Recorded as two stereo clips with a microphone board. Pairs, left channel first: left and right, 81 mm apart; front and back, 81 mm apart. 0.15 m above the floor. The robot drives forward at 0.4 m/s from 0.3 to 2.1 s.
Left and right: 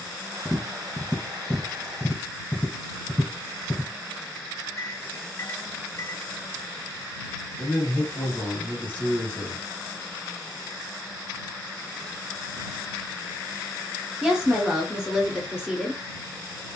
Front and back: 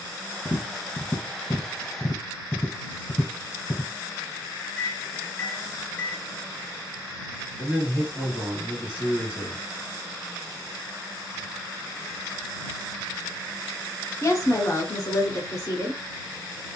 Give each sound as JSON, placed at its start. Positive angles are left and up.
{"t": 0.5, "sound": "tapping", "azimuth_deg": 0, "distance_m": 2.5}
{"t": 4.8, "sound": "a microwave", "azimuth_deg": 65, "distance_m": 1.1}
{"t": 7.6, "sound": "a man speaking", "azimuth_deg": 135, "distance_m": 1.8}
{"t": 14.2, "sound": "a woman speaking", "azimuth_deg": -15, "distance_m": 1.3}